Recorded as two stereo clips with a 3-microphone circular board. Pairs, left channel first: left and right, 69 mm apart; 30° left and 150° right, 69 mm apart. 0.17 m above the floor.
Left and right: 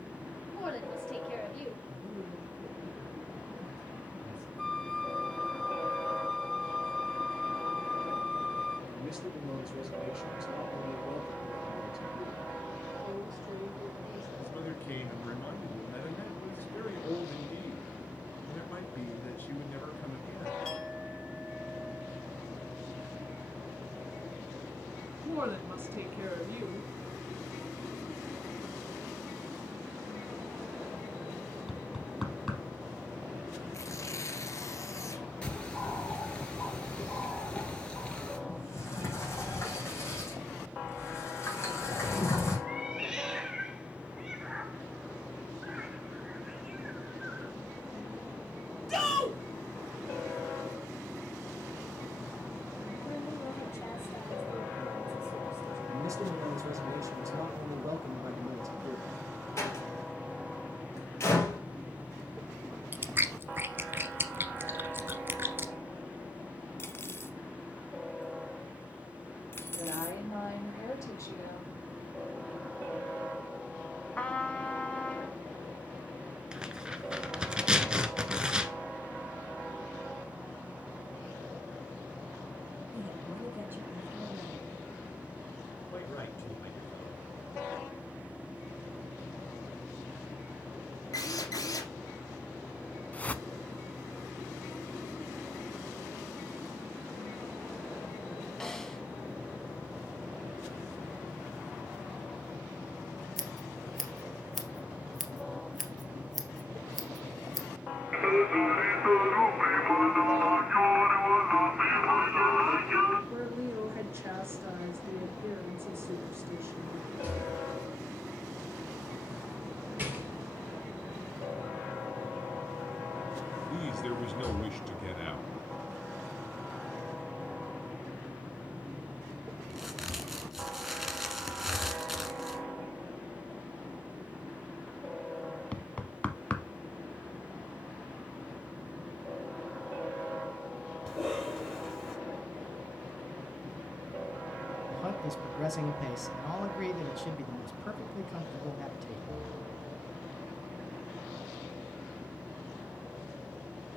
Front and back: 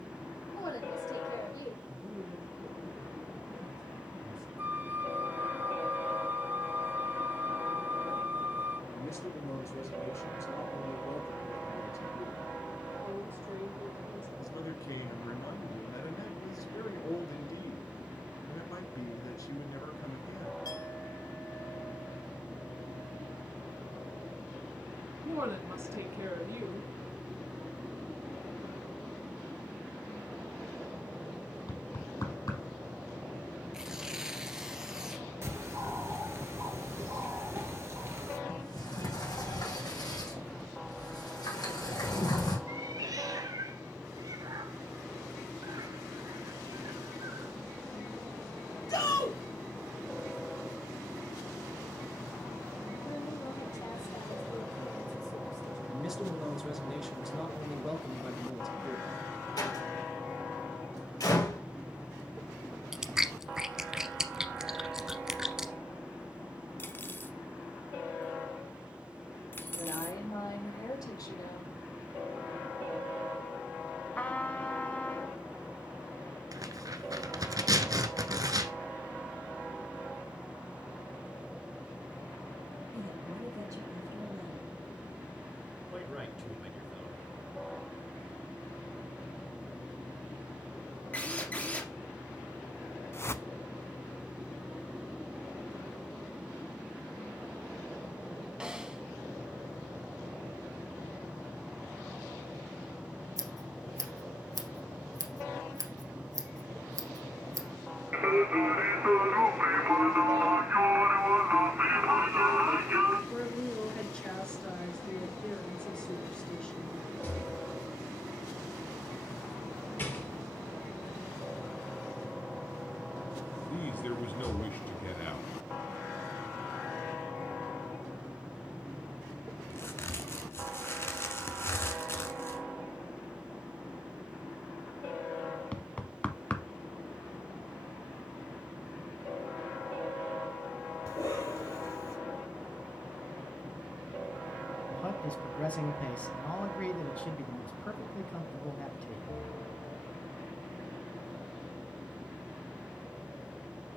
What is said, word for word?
Moreland must take care of you. Mister Ramone's resignation was not only welcome by the Montaigne. His mother came and reminded him that Annette was very old indeed, and it might be that she would never come again. Moreland must take care of you. Mister Ramone's resignation was not only welcomed by the military. But I and mine heritage, you know. Right, too, my dear fellow. Where Leo had chastised the appearance of superstition. These there was no wish to get out. Is progressing apace, and all agree that it should be the most perfectly comfortable habitation.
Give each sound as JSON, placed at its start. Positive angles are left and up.
{"t": 0.5, "sound": "a woman speaking", "azimuth_deg": 15, "distance_m": 3.5}
{"t": 1.9, "sound": "a man speaking", "azimuth_deg": -105, "distance_m": 1.7}
{"t": 4.6, "sound": "a flute", "azimuth_deg": 170, "distance_m": 0.5}
{"t": 8.9, "sound": "a man speaking", "azimuth_deg": -10, "distance_m": 3.5}
{"t": 13.0, "sound": "a woman speaking", "azimuth_deg": -100, "distance_m": 3.5}
{"t": 14.4, "sound": "a man speaking", "azimuth_deg": 35, "distance_m": 1.8}
{"t": 20.6, "sound": "a clink", "azimuth_deg": 10, "distance_m": 3.0}
{"t": 25.2, "sound": "a woman speaking", "azimuth_deg": -125, "distance_m": 1.9}
{"t": 31.7, "sound": "knocking", "azimuth_deg": 0, "distance_m": 5.0}
{"t": 33.7, "sound": "tearing paper", "azimuth_deg": 130, "distance_m": 1.1}
{"t": 35.4, "sound": "a bird", "azimuth_deg": 165, "distance_m": 1.8}
{"t": 38.5, "sound": "a sliding door", "azimuth_deg": 40, "distance_m": 3.5}
{"t": 42.7, "sound": "a cat meowing", "azimuth_deg": -170, "distance_m": 0.6}
{"t": 48.9, "sound": "a shout", "azimuth_deg": 0, "distance_m": 3.0}
{"t": 53.0, "sound": "a woman speaking", "azimuth_deg": 40, "distance_m": 4.0}
{"t": 55.9, "sound": "a man speaking", "azimuth_deg": -70, "distance_m": 2.0}
{"t": 59.6, "sound": "a door slam", "azimuth_deg": 45, "distance_m": 3.0}
{"t": 62.9, "sound": "chewing", "azimuth_deg": -75, "distance_m": 0.8}
{"t": 66.8, "sound": "cutlery clinking", "azimuth_deg": 65, "distance_m": 0.8}
{"t": 69.8, "sound": "a woman speaking", "azimuth_deg": 55, "distance_m": 4.0}
{"t": 74.2, "sound": "a trumpet", "azimuth_deg": 50, "distance_m": 1.0}
{"t": 76.5, "sound": "tearing paper", "azimuth_deg": -165, "distance_m": 0.9}
{"t": 82.9, "sound": "a woman speaking", "azimuth_deg": -135, "distance_m": 1.9}
{"t": 85.9, "sound": "a man speaking", "azimuth_deg": 125, "distance_m": 2.5}
{"t": 91.1, "sound": "a drill", "azimuth_deg": 90, "distance_m": 2.0}
{"t": 93.1, "sound": "a whoosh", "azimuth_deg": 35, "distance_m": 0.6}
{"t": 98.6, "sound": "a snare drum", "azimuth_deg": 155, "distance_m": 0.8}
{"t": 103.4, "sound": "scissors", "azimuth_deg": 175, "distance_m": 1.9}
{"t": 108.1, "sound": "singing", "azimuth_deg": -165, "distance_m": 1.5}
{"t": 113.3, "sound": "a woman speaking", "azimuth_deg": -45, "distance_m": 3.0}
{"t": 117.2, "sound": "a rattle", "azimuth_deg": -30, "distance_m": 3.0}
{"t": 123.6, "sound": "a man speaking", "azimuth_deg": 15, "distance_m": 1.1}
{"t": 129.7, "sound": "a crack", "azimuth_deg": -5, "distance_m": 1.3}
{"t": 135.7, "sound": "knocking", "azimuth_deg": 60, "distance_m": 1.0}
{"t": 141.1, "sound": "a cough", "azimuth_deg": 0, "distance_m": 4.5}
{"t": 144.9, "sound": "a man speaking", "azimuth_deg": 0, "distance_m": 1.1}
{"t": 149.3, "sound": "a bell", "azimuth_deg": -20, "distance_m": 1.0}